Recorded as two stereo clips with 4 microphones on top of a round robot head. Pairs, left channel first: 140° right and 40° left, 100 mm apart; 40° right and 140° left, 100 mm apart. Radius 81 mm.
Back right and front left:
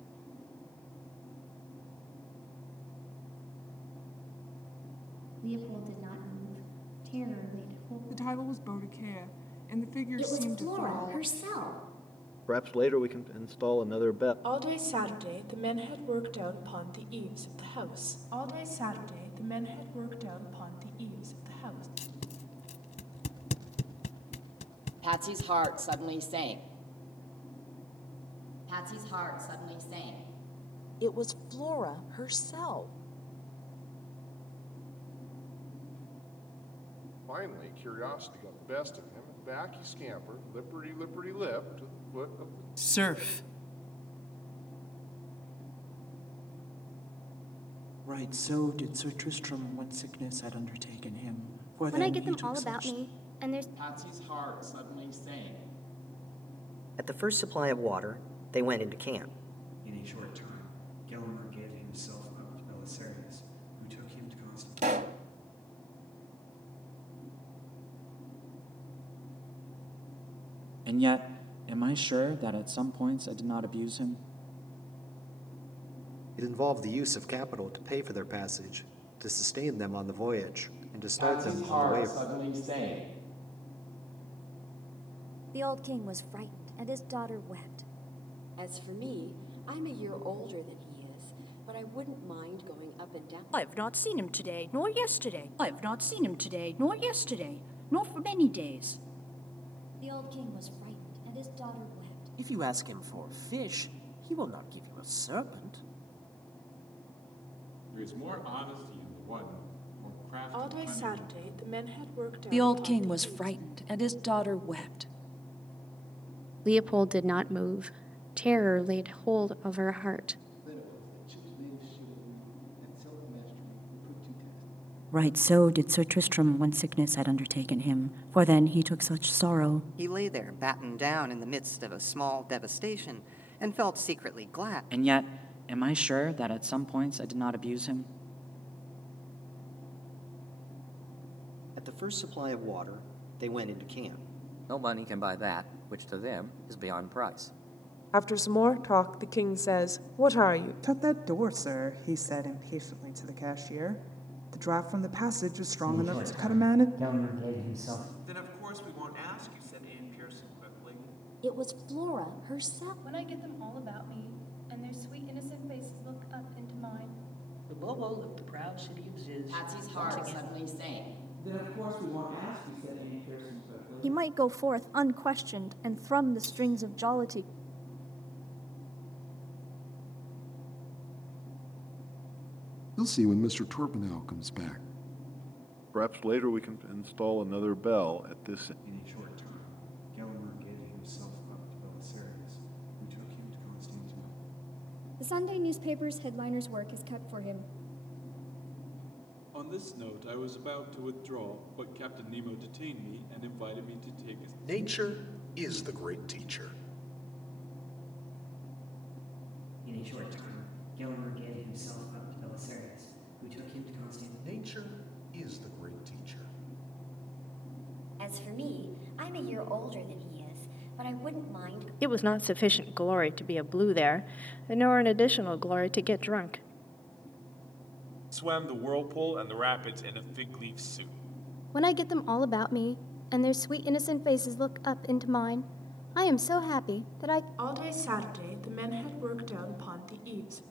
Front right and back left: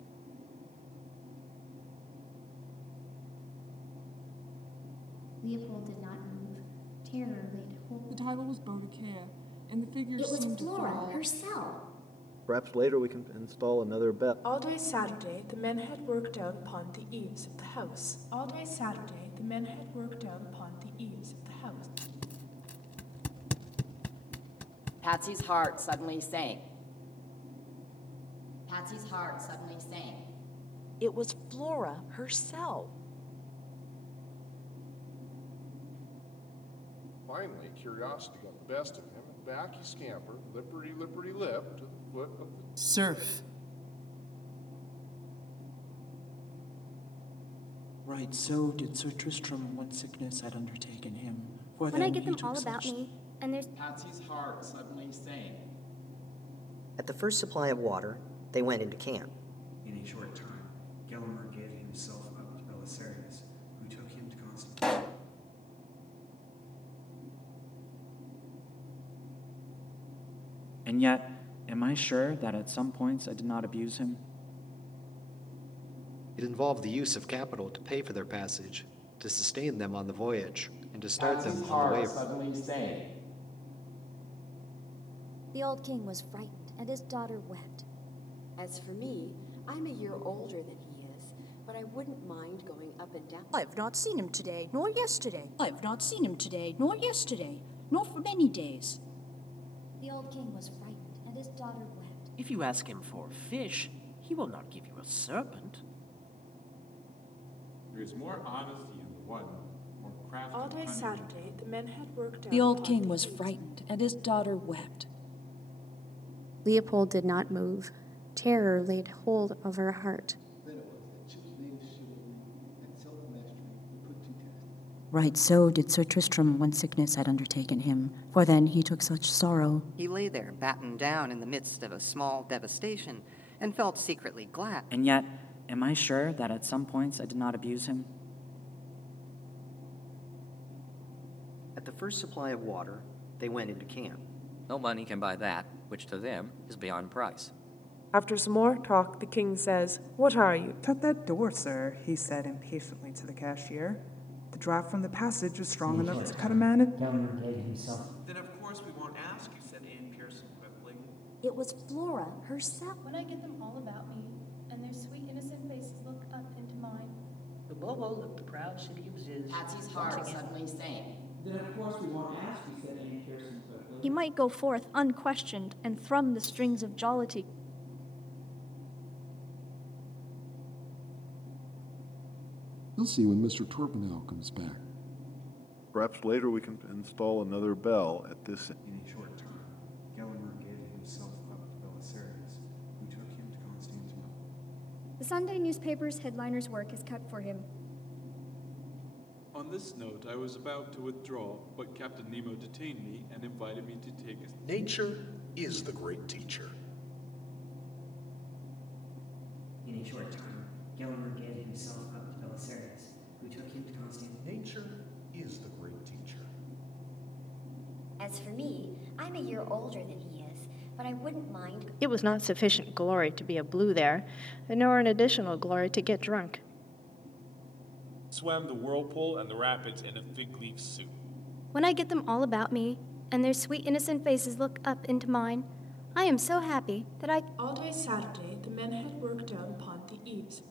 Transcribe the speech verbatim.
Leopold did not move. Terror laid hold. The title was Boudicca, and the figure it seemed to fall. It was Flora herself. Perhaps later we can install another bet. All day Saturday, the men had worked out upon the eaves of the house. All day Saturday, the men had worked out upon the eaves of the house. Patsy's heart suddenly sank. Patsy's heart suddenly sank. It was Flora herself. Finally, curiosity got the best of him, and back he scampered, lipperty-lipperty-lip, to the foot of the... Surf. Right, so did Sir Tristram when sickness had undertaken him. For when I get them all about me, and there's... Patsy's heart suddenly sank. At the first supply of water, they went into camp. In a short time, Gelimer gave himself up to Belisarius, who took him to Constantinople. And yet, am I sure that at some points I did not abuse him? It involved the use of capital to pay for their passage, to sustain them on the voyage, and to start them on the way. Suddenly sank. The old king was frightened, and his daughter wept. As for me, I'm a year older than he is, but I wouldn't mind going up and down. I've not seen him today, nor yesterday. I've not seen him today, nor yesterday, nor for many days. The old king was frightened, and his daughter wept. If you ask him for a fish, he will not give you a serpent. There is more honesty in the one, more craft. All day Saturday, the men had worked out. The old king was frightened, and his daughter wept. Leopold did not move. Terror laid hold of her heart. Right, so did Sir Tristram when sickness had undertaken him, for then he took such sorrow. He lay there, battened down in the midst of a small devastation, and felt secretly glad. And yet, am I sure that at some points I did not abuse him? At the first supply of water, they went into camp. No money can buy that, which to them is beyond price. After some more talk, the king says, "What are you?" "Shut that door, sir," he said impatiently to the cashier. "The draft from the passage was strong enough sure. to cut a man in..." Gelimer gave himself. "Then of course we won't ask you," said Anne Pearson quickly. It was Flora herself. When I get them all about me, and their sweet innocent faces look up into mine. Above all that the proud city exists. Patsy's heart suddenly sank. "Then of course we won't ask you," said Anne Pearson quickly. He might go forth unquestioned and thrum the strings of jollity. You'll see when Mister Torpenhow comes back. Perhaps later we can install another bell at this... In a short time, Gelimer gave himself up to Belisarius, who took him to Constantinople. The Sunday newspaper's headliner's work is cut for him. On this note, I was about to withdraw, but Captain Nemo detained me and invited me to take a... Nature is the great teacher. In a short time, Gelimer gave himself up to Belisarius, who took him to Constantinople. Nature is the great teacher. As for me, I'm a year older than he is, but I wouldn't mind... It was not sufficient glory to be a blue there, nor an additional glory to get drunk. Swam the whirlpool and the rapids in a fig leaf suit. When I get them all about me, and their sweet innocent faces look up into mine, I am so happy that I... All day Saturday, the men had worked out upon the eaves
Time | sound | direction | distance
5.4 | a woman speaking | 15° right | 6.5 m
8.1 | a woman speaking | 155° left | 0.8 m
10.2 | a woman speaking | straight ahead | 7.5 m
12.5 | a man speaking | 150° left | 0.6 m
14.4 | a woman speaking | 15° left | 3 m
18.3 | a woman speaking | 20° right | 5 m
22.0 | tape being pulled | 120° right | 0.8 m
25.0 | a woman speaking | 25° left | 1.6 m
28.7 | a woman speaking | 5° right | 8 m
31.0 | a woman speaking | 120° right | 0.7 m
37.3 | a man speaking | 30° right | 2.5 m
42.8 | a woman speaking | 145° left | 0.9 m
48.0 | a woman speaking | 20° right | 2.5 m
51.9 | a woman speaking | 100° left | 0.9 m
53.8 | a woman speaking | 10° right | 6.5 m
57.0 | a man speaking | 100° left | 1.0 m
59.8 | a man speaking | 20° left | 10 m
64.8 | a pop | 40° left | 0.7 m
70.9 | a man speaking | 30° left | 0.9 m
76.4 | a man speaking | 65° left | 1.2 m
81.2 | a woman speaking | 20° left | 5 m
85.5 | a woman speaking | 95° left | 0.8 m
88.6 | a woman speaking | 5° left | 2.5 m
93.5 | a woman speaking | 165° left | 0.6 m
95.6 | a woman speaking | 30° right | 0.9 m
100.0 | a woman speaking | 10° left | 5.5 m
102.4 | a man speaking | 65° left | 0.9 m
107.9 | a man speaking | 25° left | 6.5 m
110.5 | a woman speaking | 75° left | 2.5 m
112.5 | a woman speaking | 50° right | 1.1 m
116.7 | a woman speaking | 115° left | 0.6 m
120.6 | a man speaking | 5° left | 9 m
125.1 | a woman speaking | 15° right | 0.6 m
130.0 | a man speaking | 85° left | 0.7 m
134.9 | a man speaking | 20° right | 0.7 m
141.8 | a man speaking | 30° left | 1.5 m
144.7 | a man speaking | 50° left | 0.7 m
148.1 | a woman speaking | 100° right | 0.9 m
150.8 | a woman speaking | 10° left | 0.9 m
155.9 | a man speaking | 100° left | 5 m
158.2 | a woman speaking | 20° right | 7 m
161.4 | a woman speaking | 10° left | 1.7 m
163.0 | a woman speaking | 85° left | 4 m
167.7 | a man speaking | 60° left | 4 m
169.5 | a woman speaking | 5° left | 8 m
171.4 | a woman speaking | 95° left | 9.5 m
174.0 | a woman speaking | 60° left | 0.6 m
176.4 | cutlery clinking | 10° left | 4.5 m
183.0 | a man speaking | 135° left | 0.9 m
185.9 | a man speaking | 10° right | 0.6 m
188.8 | a man speaking | 20° left | 4 m
195.2 | a woman speaking | 40° left | 1.1 m
199.5 | a man speaking | 45° left | 2.5 m
204.6 | a man speaking | 45° right | 3.5 m
209.8 | a man speaking | 20° left | 9 m
214.4 | a man speaking | 75° left | 4.5 m
218.2 | a woman speaking | 55° left | 4 m
222.0 | a woman speaking | 100° right | 0.5 m
228.3 | a man speaking | 95° left | 1.5 m
231.7 | a woman speaking | 135° right | 0.6 m
237.6 | a woman speaking | 95° left | 3.5 m